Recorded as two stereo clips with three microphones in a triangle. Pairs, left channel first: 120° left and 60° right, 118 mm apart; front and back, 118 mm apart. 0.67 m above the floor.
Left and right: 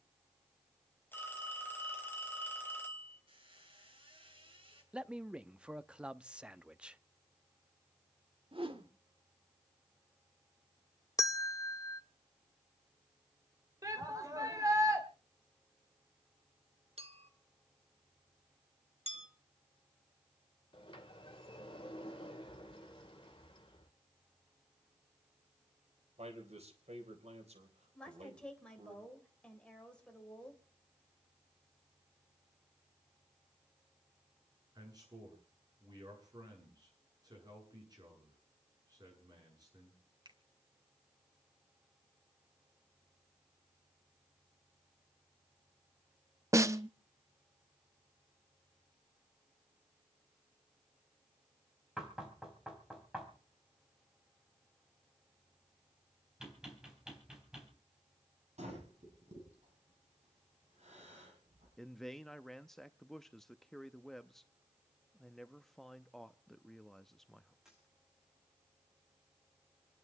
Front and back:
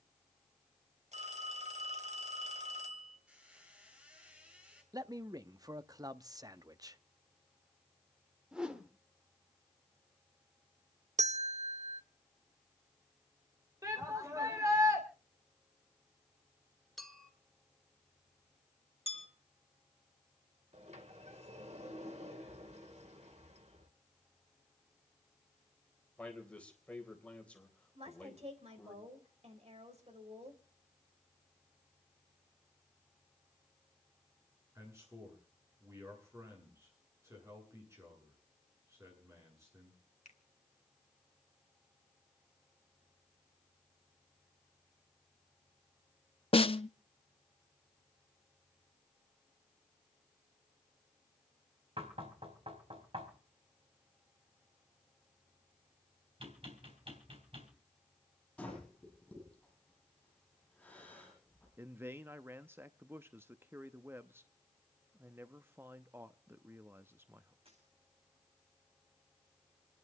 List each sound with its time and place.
1.1 s a phone ringing: 165° right, 3 m
3.3 s a squeak: 100° right, 3 m
4.9 s a man speaking: 135° right, 0.7 m
8.5 s a whoosh: 100° right, 1.4 m
11.2 s a bell: 175° right, 0.5 m
13.8 s a shout: 120° right, 3 m
17.0 s a clink: 90° right, 2.0 m
19.1 s a bell: 35° right, 1.8 m
20.7 s a sliding door: 165° left, 2 m
26.2 s a man speaking: 80° right, 4 m
27.9 s a woman speaking: 160° right, 3.5 m
34.8 s a man speaking: 115° right, 9.5 m
40.2 s a finger snap: 10° right, 1.7 m
46.5 s a snare drum: 5° right, 0.6 m
52.0 s knocking: 145° right, 3.5 m
58.6 s breathing: 80° right, 9.5 m
61.8 s a man speaking: 155° right, 0.6 m
67.7 s a dropped coin: 145° right, 6 m